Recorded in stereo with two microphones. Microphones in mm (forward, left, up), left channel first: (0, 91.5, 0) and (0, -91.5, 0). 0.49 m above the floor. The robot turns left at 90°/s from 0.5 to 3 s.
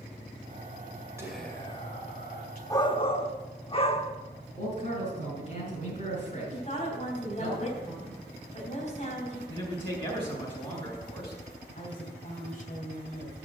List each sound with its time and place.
1.2 s whispering: 165° right, 2.5 m; by 2.6 s 70° left, 2.5 m
2.7 s a shout: 15° left (ahead or behind), 0.9 m; by 4.1 s 30° left (ahead or behind), 0.9 m
4.6 s a man speaking: 35° left (ahead or behind), 4.5 m
6.5 s a woman speaking: 40° left (ahead or behind), 3.5 m
9.5 s a man speaking: 30° left (ahead or behind), 3.5 m
11.8 s a woman speaking: 50° left (ahead or behind), 2.5 m